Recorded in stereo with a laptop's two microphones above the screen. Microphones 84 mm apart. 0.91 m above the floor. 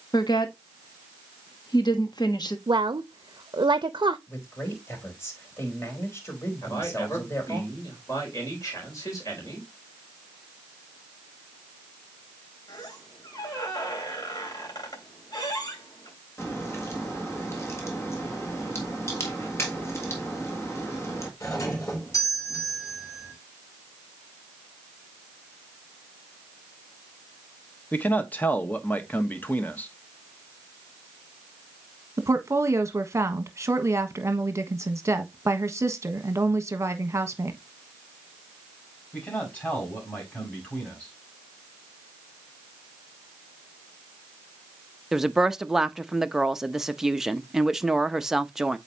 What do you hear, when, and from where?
0.1 s a woman speaking: 55° left (ahead or behind), 1.3 m
2.7 s a woman speaking: 60° right (ahead or behind), 0.6 m
4.3 s a man speaking: 30° left (ahead or behind), 4.5 m
6.6 s a man speaking: 40° left (ahead or behind), 4 m
12.7 s a squeak: 50° left (ahead or behind), 3 m
16.4 s a crack: 30° left (ahead or behind), 1.5 m
21.4 s a doorbell: 40° left (ahead or behind), 3.5 m
27.9 s a man speaking: 20° left (ahead or behind), 1.3 m
32.2 s a woman speaking: 35° right (ahead or behind), 1.1 m
39.1 s a man speaking: 15° left (ahead or behind), 4 m
45.1 s a woman speaking: 5° right (ahead or behind), 0.7 m